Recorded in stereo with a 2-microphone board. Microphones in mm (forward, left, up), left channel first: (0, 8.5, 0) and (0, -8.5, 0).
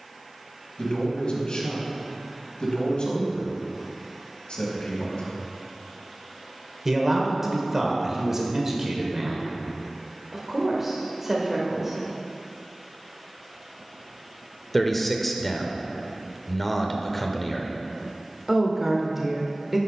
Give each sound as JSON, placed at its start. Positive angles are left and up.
{"t": 0.8, "sound": "a man speaking", "side_deg": 65, "distance_m": 2.5}
{"t": 6.8, "sound": "a man speaking", "side_deg": -25, "distance_m": 1.3}
{"t": 10.3, "sound": "a woman speaking", "side_deg": -15, "distance_m": 1.2}
{"t": 14.7, "sound": "a man speaking", "side_deg": 10, "distance_m": 0.8}
{"t": 18.5, "sound": "a woman speaking", "side_deg": -15, "distance_m": 0.8}